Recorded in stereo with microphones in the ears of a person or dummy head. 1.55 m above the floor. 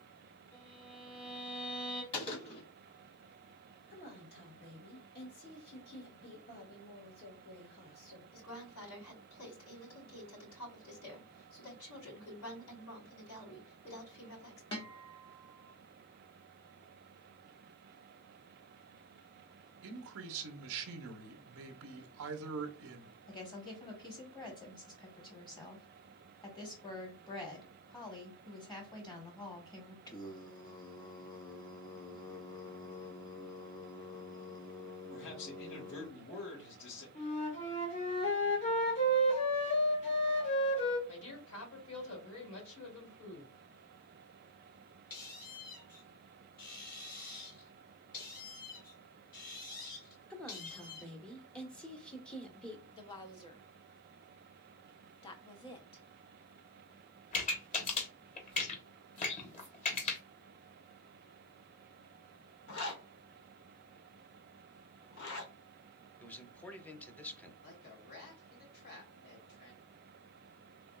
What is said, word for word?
Come on, Tom, baby, and see if you can't beat Bobby Moore's old gray horse. His grandfather had placed a little gate at the top of the stair so that children could run and romp in the gallery without fear of accident. Increase in machinery may be either in... I guess I'll give him a piece of bread, said Missus Pepper to herself. At this word, bread, Polly, who was halfway down the hall, came... Perhaps an inadvertent word has dis... My dear Copperfield, how very much you have improved. Come on, Tom, baby, and see if you can't beat the Wowzer. That was it. It was imported into this country. Like a rat in a trap, Ed Trent.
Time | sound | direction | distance
0.5 | a violin | 15° left (ahead or behind) | 0.9 m
2.1 | a gunshot | 35° left (ahead or behind) | 1.6 m
3.9 | a woman speaking | 50° left (ahead or behind) | 2.0 m
8.3 | a woman speaking | 80° left | 3 m
14.7 | a guitar | 25° left (ahead or behind) | 1.3 m
19.8 | a man speaking | 65° right (ahead or behind) | 0.8 m
23.3 | a woman speaking | 20° left (ahead or behind) | 1.8 m
30.1 | singing | 20° left (ahead or behind) | 0.5 m
35.1 | a man speaking | 75° left (ahead or behind) | 2 m
37.1 | a flute | 35° left (ahead or behind) | 1.0 m
41.1 | a woman speaking | 75° left (ahead or behind) | 2.5 m
45.1 | a squeak | 25° left (ahead or behind) | 1.9 m
50.3 | a woman speaking | centre (ahead or behind) | 0.8 m
52.9 | a woman speaking | 25° left (ahead or behind) | 0.7 m
57.3 | a pop | 40° left (ahead or behind) | 1.2 m
62.7 | a zipper | 55° left (ahead or behind) | 0.9 m
66.2 | a man speaking | 5° left (ahead or behind) | 0.7 m
67.6 | a man speaking | 50° left (ahead or behind) | 1.6 m